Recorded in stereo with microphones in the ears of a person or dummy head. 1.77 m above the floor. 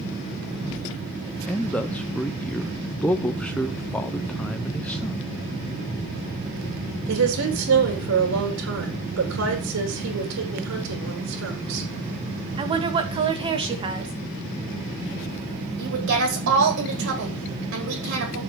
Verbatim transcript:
And thus, for a year, Bulbul served Father Time and his son. It has been snowing for a long time, but Clyde says he will take me hunting when it stops. I wonder what colored hair she has. You would get us all into trouble, and we can't afford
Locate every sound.
1.5 s a man speaking: 5° left (ahead or behind), 0.5 m
7.1 s a woman speaking: 75° right (ahead or behind), 3.5 m
12.6 s a woman speaking: 30° right (ahead or behind), 2 m
15.8 s a woman speaking: 65° right (ahead or behind), 4.5 m